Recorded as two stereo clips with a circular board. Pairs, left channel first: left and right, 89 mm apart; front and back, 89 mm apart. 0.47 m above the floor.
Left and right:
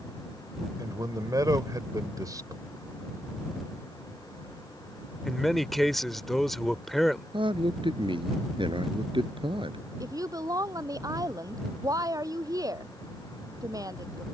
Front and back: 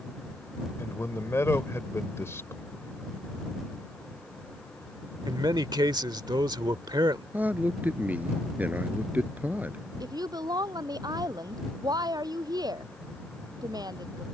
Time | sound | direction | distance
0.8 | a man speaking | 55° right | ?
5.2 | a man speaking | straight behind | ?
7.3 | a man speaking | 110° right | ?
10.0 | a woman speaking | 140° right | ?